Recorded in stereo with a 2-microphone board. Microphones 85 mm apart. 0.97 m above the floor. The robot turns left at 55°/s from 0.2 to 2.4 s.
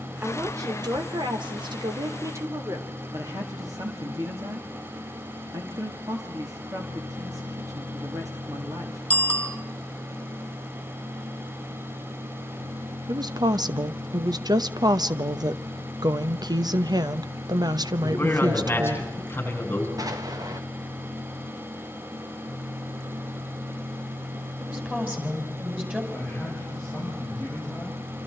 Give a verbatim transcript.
I want you, during her absence, to go with me to her room. But I have to do something, didn't I? I couldn't possibly scrub the king's kitchen for the rest of my life. It was possible, it was just possible that, going keys in hand, the master might refuse to leave. Having a vote. It was possible, it was just... I had to do something, didn't I?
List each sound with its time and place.
0.2 s a woman speaking: 25° right, 2.5 m; by 2.9 s 145° right, 2.5 m
3.1 s a man speaking: 45° right (ahead or behind), 2 m
9.1 s a bicycle bell: 15° left (ahead or behind), 2 m
13.1 s a woman speaking: 60° right (ahead or behind), 0.8 m
18.0 s a man speaking: 25° left (ahead or behind), 8 m
20.0 s an explosion: 50° right (ahead or behind), 1.5 m
24.6 s a woman speaking: 20° right (ahead or behind), 6 m
26.1 s a man speaking: 5° left (ahead or behind), 6 m